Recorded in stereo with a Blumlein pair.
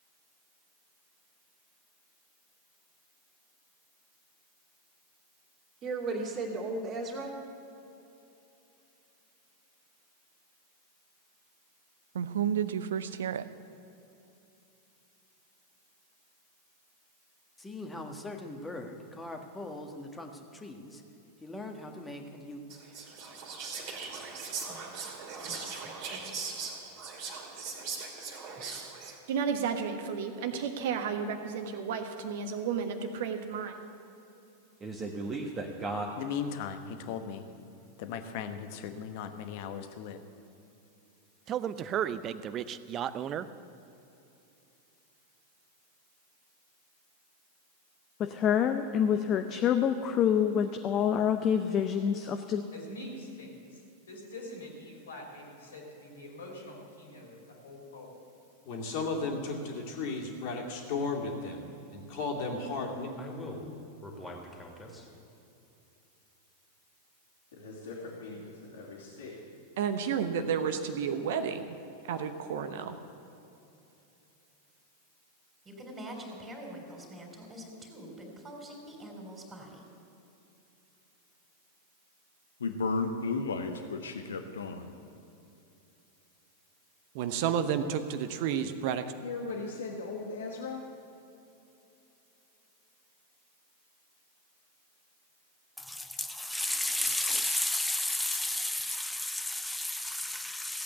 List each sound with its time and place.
5.8 s a woman speaking: 30° right, 2.5 m
12.2 s a woman speaking: 65° right, 0.6 m
17.6 s a man speaking: 10° left, 1.5 m
22.7 s whispering: 40° right, 2.5 m
29.3 s a woman speaking: 55° right, 1.3 m
34.8 s a man speaking: 20° right, 1.5 m
36.2 s a man speaking: 50° left, 1.1 m
41.5 s a man speaking: 30° right, 0.6 m
48.2 s a woman speaking: 30° left, 0.7 m
52.7 s a woman speaking: 65° left, 3 m
58.6 s a man speaking: 45° left, 2.5 m
63.2 s a man speaking: 15° left, 2.5 m
67.5 s a man speaking: 60° left, 2.5 m
69.8 s a woman speaking: 55° right, 0.8 m
75.7 s a woman speaking: 15° right, 3.5 m
82.6 s a man speaking: 70° left, 0.9 m
87.2 s a man speaking: 50° right, 0.8 m
89.2 s a woman speaking: 60° left, 1.2 m
95.8 s a running tap: 5° left, 0.5 m